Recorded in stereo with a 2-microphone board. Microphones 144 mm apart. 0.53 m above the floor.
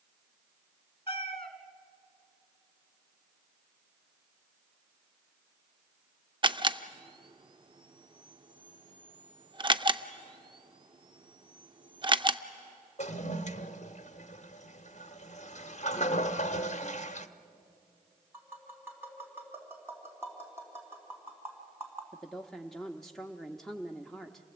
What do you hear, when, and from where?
1.1 s a cat meowing: 35° left (ahead or behind), 1.6 m
6.4 s a camera shutter: 35° right (ahead or behind), 0.5 m
13.0 s a toilet flushing: 50° left (ahead or behind), 0.8 m
18.3 s tapping: 15° right (ahead or behind), 3.5 m
22.1 s a woman speaking: 5° left (ahead or behind), 0.8 m